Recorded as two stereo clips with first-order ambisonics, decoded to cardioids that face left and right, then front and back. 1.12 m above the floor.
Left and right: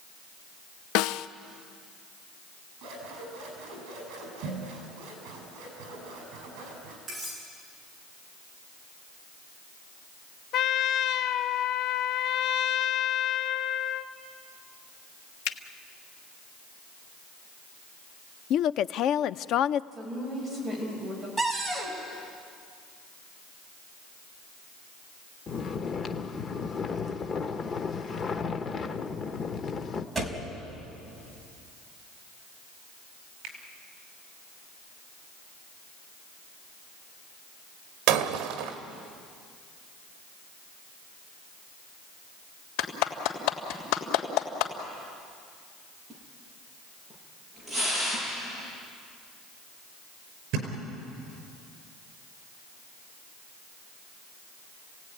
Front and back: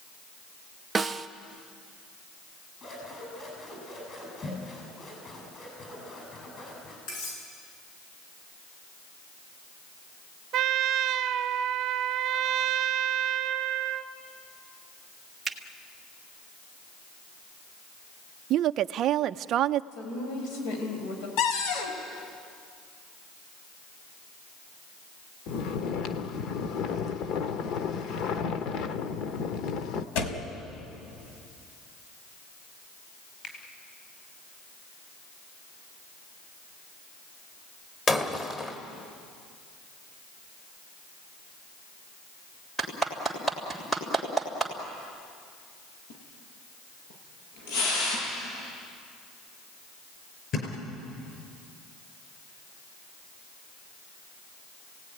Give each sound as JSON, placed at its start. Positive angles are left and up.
{"t": 0.9, "sound": "a snare drum", "azimuth_deg": 105, "distance_m": 0.6}
{"t": 2.8, "sound": "scissors", "azimuth_deg": -60, "distance_m": 7.5}
{"t": 7.1, "sound": "cutlery clinking", "azimuth_deg": -10, "distance_m": 9.5}
{"t": 10.5, "sound": "a trumpet", "azimuth_deg": 135, "distance_m": 0.9}
{"t": 15.4, "sound": "a finger snap", "azimuth_deg": 95, "distance_m": 1.3}
{"t": 18.5, "sound": "a woman speaking", "azimuth_deg": 130, "distance_m": 0.5}
{"t": 19.9, "sound": "a woman speaking", "azimuth_deg": 0, "distance_m": 6.5}
{"t": 21.4, "sound": "a cupboard door", "azimuth_deg": -10, "distance_m": 3.0}
{"t": 25.5, "sound": "snoring", "azimuth_deg": 30, "distance_m": 1.0}
{"t": 30.1, "sound": "a door slam", "azimuth_deg": -10, "distance_m": 5.0}
{"t": 33.4, "sound": "a finger snap", "azimuth_deg": -45, "distance_m": 5.0}
{"t": 38.1, "sound": "breaking glass", "azimuth_deg": -70, "distance_m": 1.8}
{"t": 42.8, "sound": "a clap", "azimuth_deg": 90, "distance_m": 3.0}
{"t": 46.1, "sound": "a splash", "azimuth_deg": -5, "distance_m": 9.5}
{"t": 50.5, "sound": "a thud", "azimuth_deg": -50, "distance_m": 5.0}